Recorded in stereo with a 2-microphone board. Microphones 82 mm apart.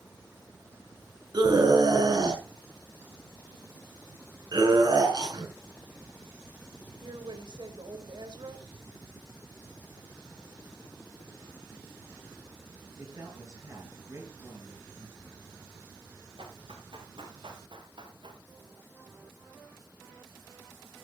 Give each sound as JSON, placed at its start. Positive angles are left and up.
{"t": 1.3, "sound": "a scream", "side_deg": -55, "distance_m": 6.5}
{"t": 7.0, "sound": "a woman speaking", "side_deg": -60, "distance_m": 2.5}
{"t": 13.0, "sound": "a man speaking", "side_deg": -40, "distance_m": 7.5}
{"t": 16.4, "sound": "running footsteps", "side_deg": -75, "distance_m": 6.5}